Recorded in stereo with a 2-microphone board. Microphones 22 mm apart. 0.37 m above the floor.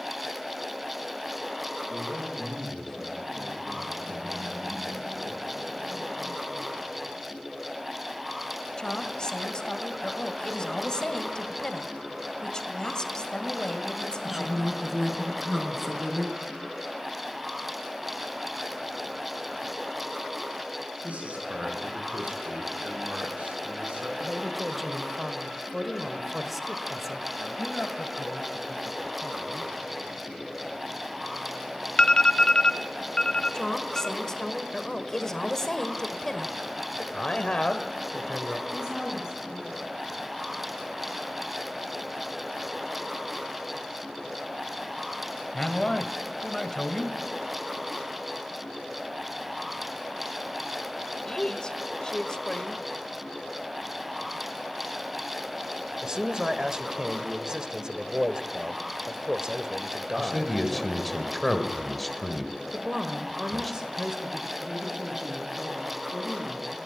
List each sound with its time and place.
1.9 s a man speaking: 20° left (ahead or behind), 7 m
8.8 s a woman speaking: 35° left (ahead or behind), 1.8 m
14.2 s a woman speaking: 10° right (ahead or behind), 4 m
21.0 s a man speaking: 70° right (ahead or behind), 5.5 m
24.2 s a woman speaking: 5° right (ahead or behind), 1.4 m
27.4 s a man speaking: 50° left (ahead or behind), 2 m
32.0 s an alarm: 35° left (ahead or behind), 1.0 m
33.5 s a woman speaking: 20° left (ahead or behind), 1.7 m
37.1 s a man speaking: 40° left (ahead or behind), 1.3 m
38.7 s a woman speaking: 30° right (ahead or behind), 9 m
45.5 s a man speaking: 20° left (ahead or behind), 1.9 m
51.3 s a woman speaking: 35° left (ahead or behind), 1.1 m
56.0 s a man speaking: 30° right (ahead or behind), 1.2 m
60.2 s a man speaking: 5° left (ahead or behind), 1.6 m
62.7 s a woman speaking: 30° right (ahead or behind), 1.3 m
64.6 s a woman speaking: 55° right (ahead or behind), 5.5 m